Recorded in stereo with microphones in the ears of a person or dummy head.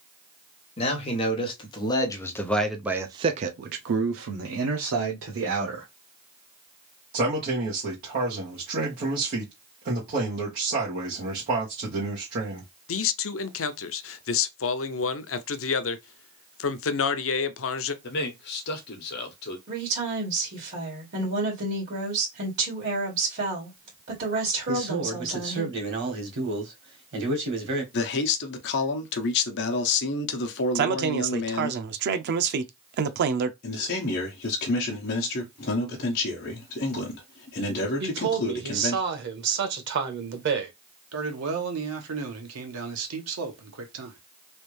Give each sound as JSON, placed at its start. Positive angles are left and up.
{"t": 0.8, "sound": "a man speaking", "side_deg": 35, "distance_m": 1.4}
{"t": 7.1, "sound": "a man speaking", "side_deg": -50, "distance_m": 1.3}
{"t": 12.9, "sound": "a man speaking", "side_deg": 65, "distance_m": 0.6}
{"t": 18.0, "sound": "a man speaking", "side_deg": 60, "distance_m": 1.0}
{"t": 19.7, "sound": "a woman speaking", "side_deg": -55, "distance_m": 1.8}
{"t": 24.7, "sound": "a man speaking", "side_deg": -65, "distance_m": 1.5}
{"t": 27.9, "sound": "a man speaking", "side_deg": 60, "distance_m": 0.8}
{"t": 30.8, "sound": "a man speaking", "side_deg": -60, "distance_m": 0.5}
{"t": 33.6, "sound": "a man speaking", "side_deg": 45, "distance_m": 0.9}
{"t": 38.0, "sound": "a man speaking", "side_deg": -65, "distance_m": 1.0}
{"t": 41.1, "sound": "a man speaking", "side_deg": -85, "distance_m": 1.2}